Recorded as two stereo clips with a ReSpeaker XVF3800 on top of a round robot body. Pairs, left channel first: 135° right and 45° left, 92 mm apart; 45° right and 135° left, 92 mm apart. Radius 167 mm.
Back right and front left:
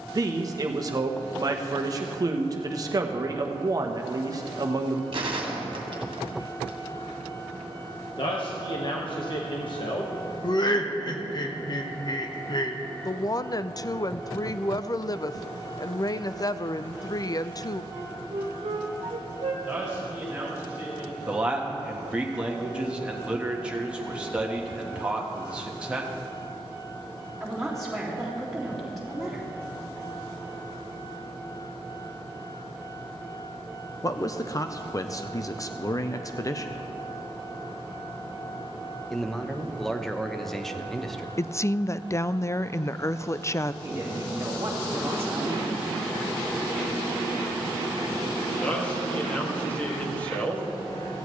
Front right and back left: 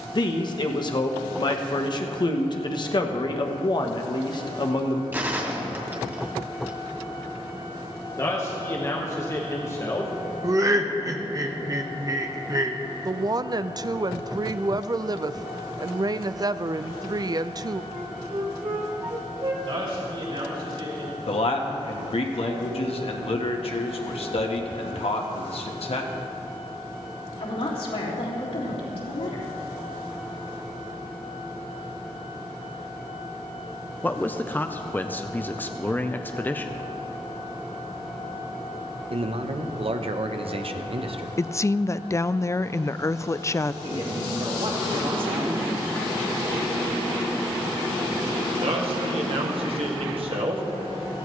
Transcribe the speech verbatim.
These, it was hoped, might furnish a clue to the discovery of one, at least, among the... Thus, he announces it himself. The one and two and three, whoever liveth, and reigneth ever in three and two. Thus, he announces it himself. The Latin and Greek languages and literatures were studied and taught with success. I will not swear that I put the note into the letter. What was the consequence of these exploring expeditions? In the modern, larger organization of industry, it seemed that down there in the earthlit shadow, he didn't know what was happening. Thus, he announces it himself.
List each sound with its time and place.
0.1 s a man speaking: 5° right, 1.1 m
5.1 s a gunshot: 70° left, 2 m
8.2 s a man speaking: 100° right, 1.6 m
10.4 s laughter: 170° right, 1.4 m
13.1 s a woman speaking: straight behind, 0.5 m
17.9 s a flute: 90° left, 2 m
19.6 s a man speaking: 120° left, 5.5 m
21.3 s a man speaking: 35° right, 1.4 m
27.4 s a woman speaking: 45° right, 3.5 m
34.0 s a man speaking: 105° right, 0.8 m
39.1 s a man speaking: 140° left, 1.0 m
41.4 s a woman speaking: 90° right, 0.5 m
43.8 s a man speaking: 110° left, 2.5 m
48.6 s a man speaking: 150° left, 2 m